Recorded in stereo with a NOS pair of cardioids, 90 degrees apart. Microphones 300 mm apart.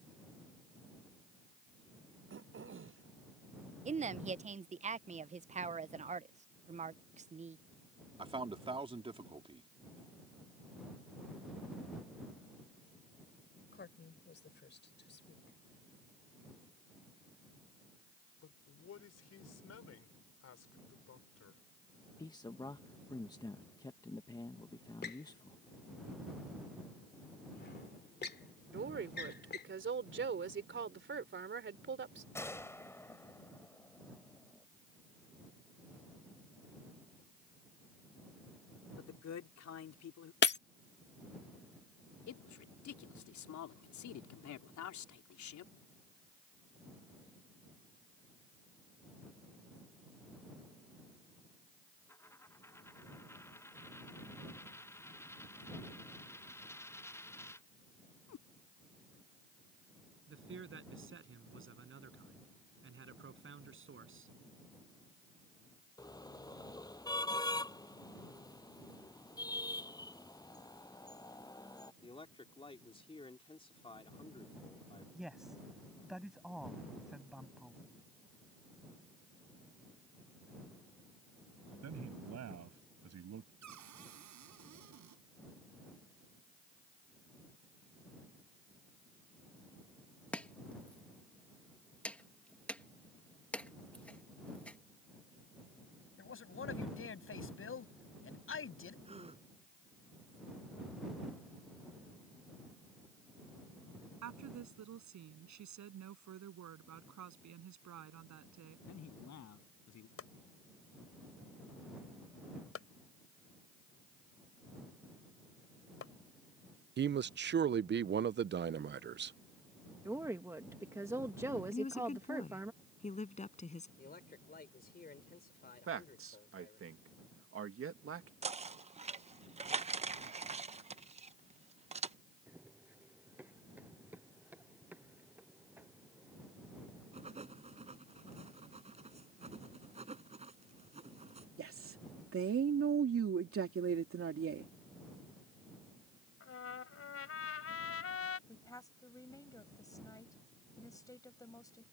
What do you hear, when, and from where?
2.3 s throat clearing: 40° right
3.9 s a woman speaking: 25° right
8.2 s a man speaking: 20° right
13.7 s a woman speaking: 35° left
18.4 s a man speaking: 55° left
22.2 s a man speaking: 15° left
25.0 s a squeak: 35° left
28.7 s a woman speaking: 40° right
32.4 s a gunshot: 10° left
39.0 s a man speaking: 60° left
40.4 s breaking glass: 35° left
42.3 s a man speaking: 70° left
52.1 s a dropped coin: 10° left
58.3 s a cat meowing: 65° left
60.3 s a man speaking: 40° right
66.0 s a car horn: 15° left
72.0 s a man speaking: 20° left
75.2 s a man speaking: straight ahead
81.8 s a man speaking: 55° right
83.6 s a cupboard door: 70° right
90.3 s chopping: 5° left
96.2 s a man speaking: 45° left
99.0 s a gasp: 20° right
104.2 s a woman speaking: 65° right
108.9 s a man speaking: 65° left
110.2 s chopping: 50° left
117.0 s a man speaking: 40° right
120.0 s a woman speaking: 10° right
121.7 s a woman speaking: 25° left
124.0 s a man speaking: 30° left
125.9 s a man speaking: 45° right
128.4 s knocking: 20° right
132.5 s running footsteps: 5° right
137.1 s writing: 20° right
141.6 s a woman speaking: 45° right
146.4 s a trumpet: 50° left
148.5 s a woman speaking: 10° left